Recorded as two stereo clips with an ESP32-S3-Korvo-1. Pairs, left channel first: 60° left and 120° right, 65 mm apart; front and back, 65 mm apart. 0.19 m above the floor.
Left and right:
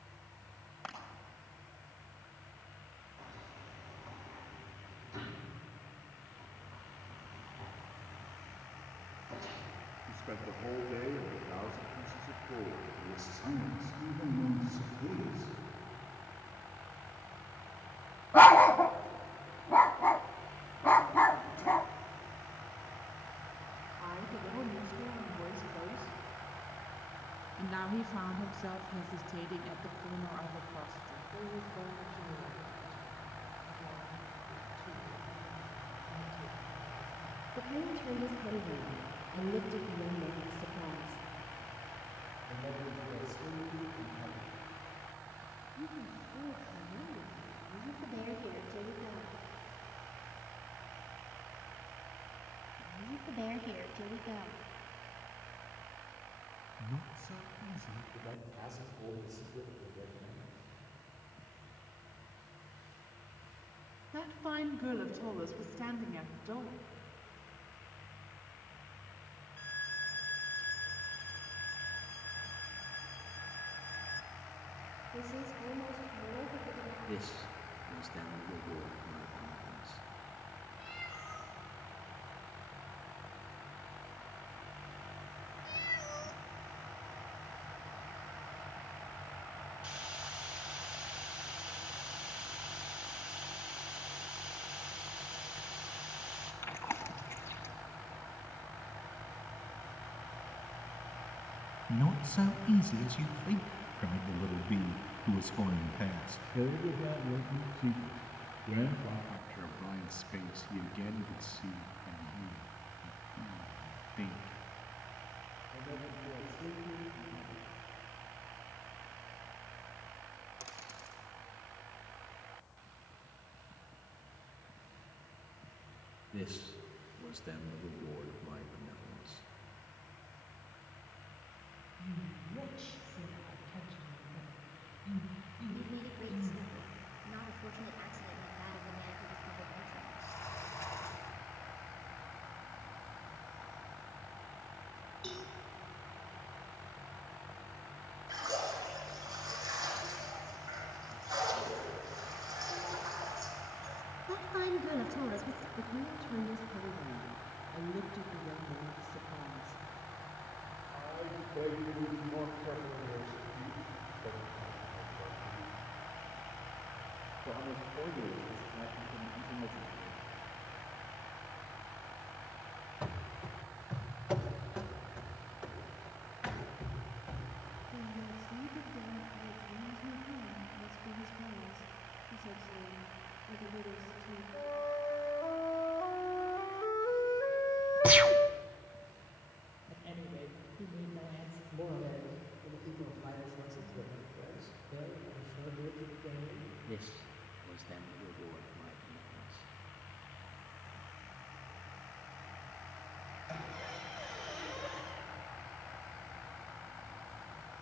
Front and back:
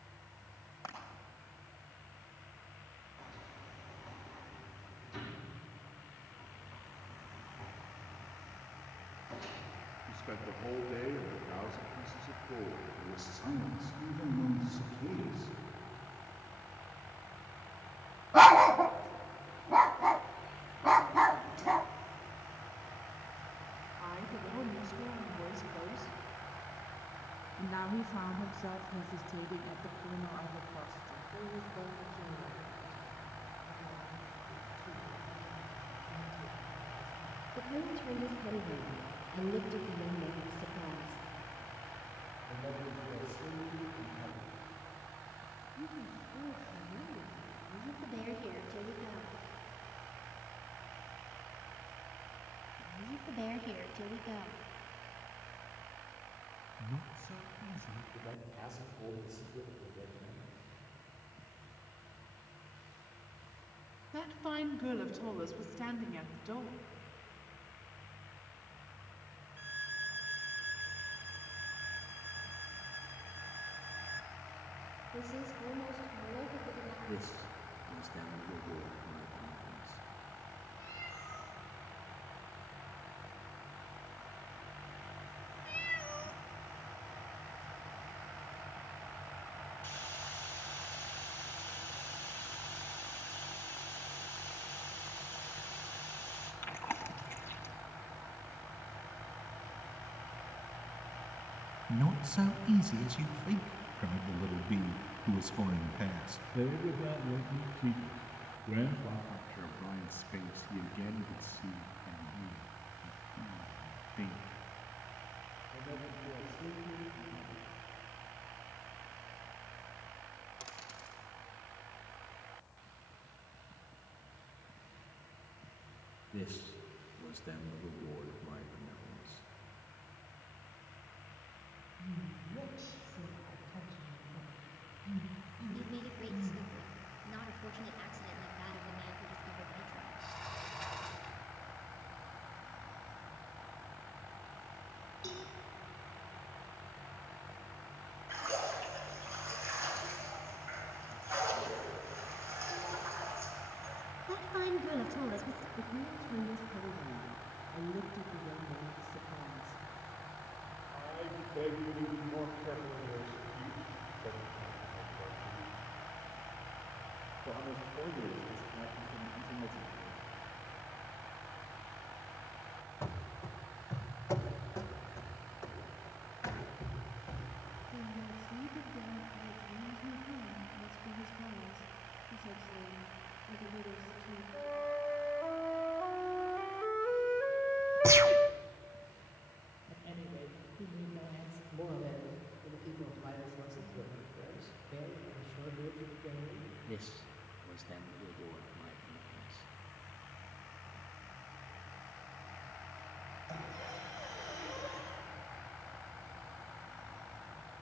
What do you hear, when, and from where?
0.8 s crushing: 30° right, 8 m
3.2 s a sliding door: 95° right, 7 m
10.1 s a man speaking: 75° right, 3.5 m
13.0 s a man speaking: 90° right, 7 m
18.3 s a dog barking: 100° left, 0.6 m
24.0 s a woman speaking: 95° right, 1.9 m
27.6 s a woman speaking: 30° right, 1.9 m
31.3 s a woman speaking: 35° right, 6.5 m
37.5 s a woman speaking: 65° right, 3.5 m
42.5 s a man speaking: 110° right, 8.5 m
45.8 s a woman speaking: 80° right, 4.5 m
47.5 s a woman speaking: 95° right, 4 m
52.8 s a woman speaking: 75° right, 1.2 m
56.8 s a man speaking: 145° right, 2 m
58.1 s a man speaking: 100° right, 8 m
64.1 s a woman speaking: 105° right, 2.0 m
69.6 s a violin: 120° left, 0.6 m
75.1 s a woman speaking: 90° right, 7 m
77.1 s a man speaking: 25° right, 2 m
80.8 s a cat meowing: 40° right, 8.5 m
85.7 s a cat meowing: 70° left, 0.6 m
89.8 s frying: 50° right, 2 m
96.6 s chewing: 30° left, 1.2 m
101.9 s a man speaking: 115° left, 1.2 m
106.5 s a man speaking: 140° right, 3 m
109.3 s a man speaking: 5° left, 1.2 m
115.7 s a man speaking: 65° right, 4 m
120.6 s a dropped coin: 75° right, 3 m
126.3 s a man speaking: 50° right, 2 m
132.0 s a woman speaking: 30° right, 7 m
135.7 s a woman speaking: 75° right, 3 m
140.2 s a sliding door: 85° left, 1.7 m
145.2 s a cowbell: 25° right, 5.5 m
148.3 s a splash: 130° right, 4 m
154.3 s a woman speaking: 145° right, 1.9 m
155.8 s a woman speaking: 40° right, 3 m
160.9 s a man speaking: 110° right, 5 m
167.4 s a man speaking: 55° right, 6 m
173.0 s running footsteps: 50° right, 1.4 m; by 177.8 s 45° right, 6 m
177.9 s a woman speaking: 105° right, 2.5 m
184.5 s a flute: 75° left, 1.3 m
188.0 s a gunshot: 175° right, 0.8 m
189.9 s a woman speaking: 55° right, 7 m
191.7 s a man speaking: 105° right, 5.5 m
196.9 s a man speaking: 70° right, 1.5 m
203.5 s a squeak: 30° right, 6.5 m